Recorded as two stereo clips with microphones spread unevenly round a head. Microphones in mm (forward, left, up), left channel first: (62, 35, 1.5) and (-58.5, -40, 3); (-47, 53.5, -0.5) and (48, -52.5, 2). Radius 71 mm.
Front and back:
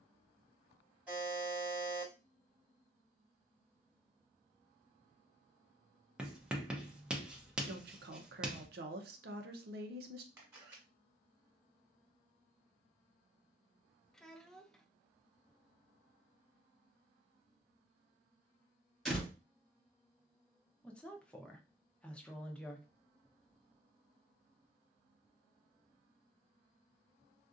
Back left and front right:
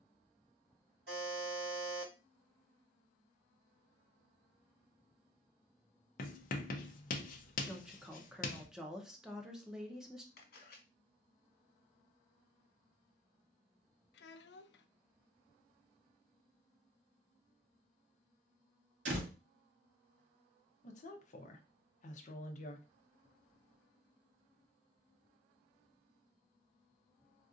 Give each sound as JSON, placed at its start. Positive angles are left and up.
{"t": 1.1, "sound": "a buzzer", "azimuth_deg": -65, "distance_m": 2.5}
{"t": 6.2, "sound": "writing", "azimuth_deg": 130, "distance_m": 0.6}
{"t": 7.7, "sound": "a woman speaking", "azimuth_deg": -135, "distance_m": 0.8}
{"t": 10.4, "sound": "a camera shutter", "azimuth_deg": 140, "distance_m": 1.4}
{"t": 14.1, "sound": "a child speaking", "azimuth_deg": 120, "distance_m": 0.5}
{"t": 19.1, "sound": "a door slam", "azimuth_deg": -60, "distance_m": 2.5}
{"t": 20.8, "sound": "a woman speaking", "azimuth_deg": 110, "distance_m": 0.7}